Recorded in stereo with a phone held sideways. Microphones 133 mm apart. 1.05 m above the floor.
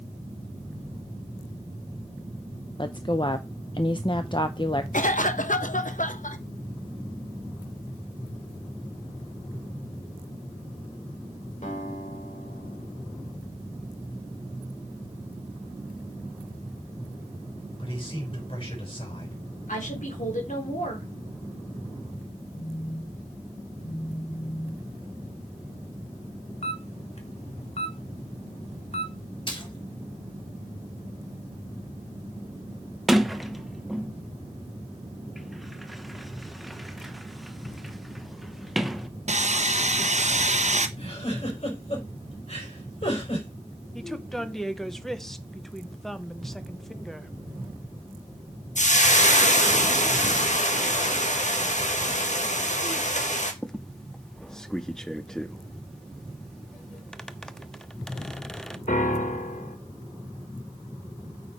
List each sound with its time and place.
2.8 s a woman speaking: 35° left (ahead or behind), 0.6 m
4.9 s a cough: 70° left (ahead or behind), 0.9 m
11.6 s a guitar: 60° left (ahead or behind), 4 m
17.8 s a man speaking: 45° left (ahead or behind), 6 m
19.7 s a woman speaking: 70° left (ahead or behind), 3.5 m
22.6 s a phone buzzing: 45° left (ahead or behind), 6 m
26.6 s a camera shutter: 55° left (ahead or behind), 1.9 m
29.5 s a splash: 35° left (ahead or behind), 2.5 m
33.1 s a sliding door: centre (ahead or behind), 0.9 m
39.3 s sawing: 60° right (ahead or behind), 0.9 m
41.0 s a giggle: 50° left (ahead or behind), 5.5 m
44.0 s a woman speaking: centre (ahead or behind), 0.9 m
48.8 s frying: 65° left (ahead or behind), 1.6 m
53.6 s a squeak: 5° left (ahead or behind), 0.7 m
58.9 s a piano: 70° left (ahead or behind), 1.2 m